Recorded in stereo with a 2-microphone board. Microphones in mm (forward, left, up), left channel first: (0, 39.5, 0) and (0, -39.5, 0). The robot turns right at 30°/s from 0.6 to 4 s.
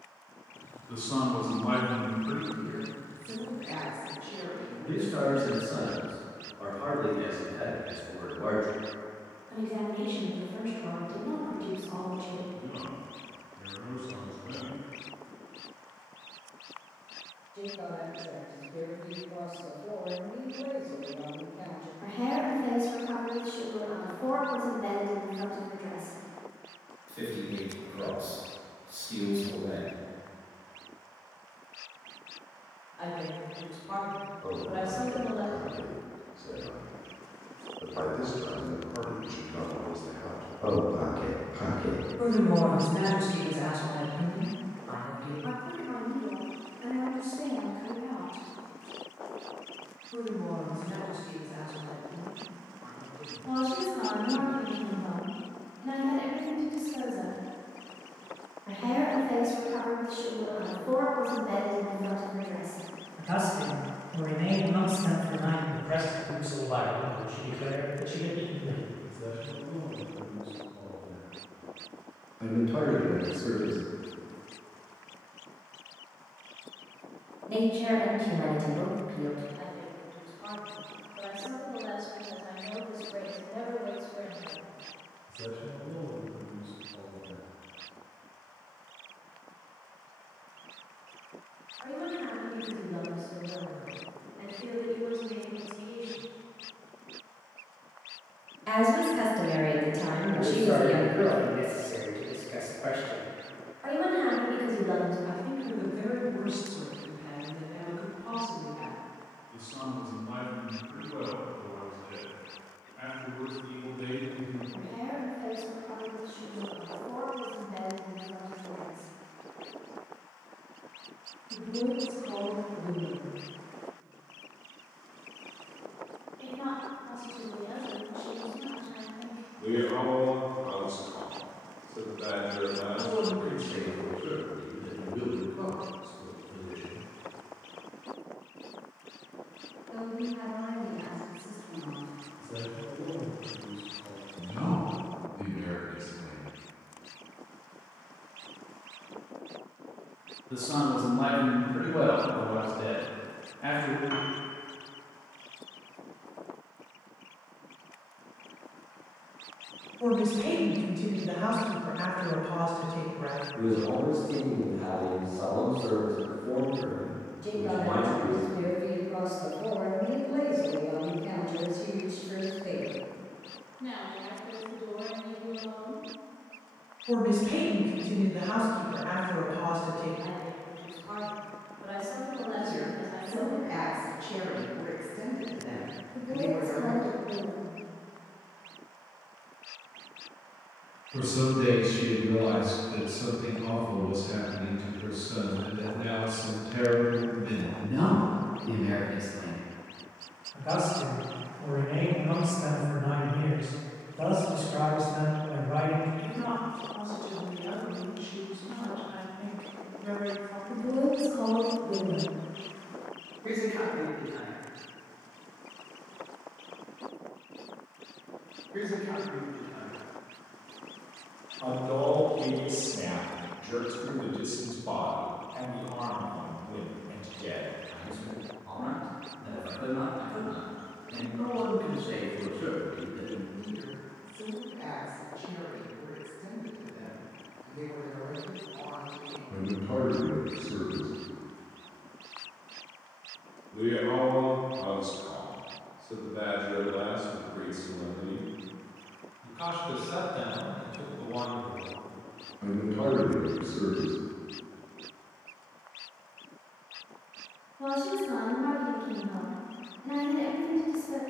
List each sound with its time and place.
0.9 s a man speaking: 15° left (ahead or behind), 0.9 m; by 2.4 s 25° left (ahead or behind), 0.9 m
2.5 s a woman speaking: 20° right (ahead or behind), 1.2 m; by 5.8 s 25° right (ahead or behind), 1.2 m
4.8 s a man speaking: 30° right (ahead or behind), 1.1 m
9.5 s a woman speaking: 20° right (ahead or behind), 1.4 m
12.5 s a man speaking: 55° right (ahead or behind), 1.8 m
17.5 s a woman speaking: 25° left (ahead or behind), 1.1 m
22.0 s a woman speaking: 20° left (ahead or behind), 0.8 m
27.1 s a man speaking: 25° right (ahead or behind), 1.0 m
33.0 s a woman speaking: centre (ahead or behind), 1.0 m
34.4 s a man speaking: 5° left (ahead or behind), 1.0 m
40.6 s a man speaking: 10° right (ahead or behind), 1.2 m
42.2 s a woman speaking: 25° left (ahead or behind), 1.0 m
45.4 s a woman speaking: 40° right (ahead or behind), 1.3 m
50.1 s a woman speaking: 55° right (ahead or behind), 1.7 m
53.5 s a woman speaking: 20° right (ahead or behind), 1.6 m
58.7 s a woman speaking: 5° right (ahead or behind), 0.9 m
63.2 s a man speaking: 30° right (ahead or behind), 1.7 m
65.7 s a man speaking: 20° left (ahead or behind), 1.0 m
69.1 s a man speaking: centre (ahead or behind), 1.4 m
72.4 s a man speaking: 10° right (ahead or behind), 0.9 m
77.5 s a woman speaking: 25° right (ahead or behind), 1.1 m
79.6 s a woman speaking: 5° left (ahead or behind), 1.1 m
85.3 s a man speaking: 10° left (ahead or behind), 1.1 m
91.8 s a woman speaking: 40° right (ahead or behind), 1.9 m
98.7 s a woman speaking: 5° right (ahead or behind), 1.1 m
100.3 s a man speaking: 15° left (ahead or behind), 1.1 m
103.8 s a woman speaking: 40° right (ahead or behind), 1.5 m
105.2 s a woman speaking: 20° right (ahead or behind), 1.2 m
109.5 s a man speaking: 25° right (ahead or behind), 1.8 m
114.7 s a woman speaking: 20° right (ahead or behind), 1.6 m
121.5 s a woman speaking: 15° right (ahead or behind), 1.7 m
126.4 s a woman speaking: 35° left (ahead or behind), 1.1 m
129.6 s a man speaking: 40° right (ahead or behind), 1.3 m
132.9 s a man speaking: 45° right (ahead or behind), 1.9 m
139.9 s a woman speaking: 25° right (ahead or behind), 1.5 m
142.4 s a man speaking: 10° right (ahead or behind), 0.9 m
144.4 s a man speaking: 35° right (ahead or behind), 1.8 m
150.5 s a man speaking: 25° left (ahead or behind), 0.9 m
154.1 s a piano: 40° left (ahead or behind), 0.6 m
160.0 s a woman speaking: centre (ahead or behind), 1.1 m
163.6 s a man speaking: 30° right (ahead or behind), 1.4 m
167.4 s a woman speaking: 10° left (ahead or behind), 1.4 m
173.8 s a woman speaking: 15° left (ahead or behind), 0.8 m
177.1 s a woman speaking: 25° right (ahead or behind), 1.3 m
180.2 s a woman speaking: 35° right (ahead or behind), 1.9 m
182.6 s a woman speaking: 25° right (ahead or behind), 1.8 m
186.1 s a woman speaking: 25° left (ahead or behind), 0.9 m
191.1 s a man speaking: 40° right (ahead or behind), 1.9 m
197.8 s a man speaking: 60° right (ahead or behind), 2.0 m
200.5 s a man speaking: 25° right (ahead or behind), 1.6 m
206.2 s a woman speaking: 25° right (ahead or behind), 1.1 m
210.7 s a woman speaking: 30° right (ahead or behind), 1.2 m
213.4 s a man speaking: 50° right (ahead or behind), 1.6 m
218.7 s a man speaking: 30° right (ahead or behind), 1.4 m
221.6 s a man speaking: 25° right (ahead or behind), 1.0 m
227.9 s a man speaking: 10° right (ahead or behind), 1.6 m
231.3 s a man speaking: 5° right (ahead or behind), 1.6 m
233.6 s a woman speaking: 40° right (ahead or behind), 1.4 m
239.5 s a man speaking: 20° left (ahead or behind), 1.2 m
243.7 s a man speaking: 50° right (ahead or behind), 1.8 m
249.4 s a man speaking: 15° right (ahead or behind), 1.3 m
252.6 s a man speaking: 20° right (ahead or behind), 0.9 m
257.8 s a woman speaking: 20° left (ahead or behind), 1.1 m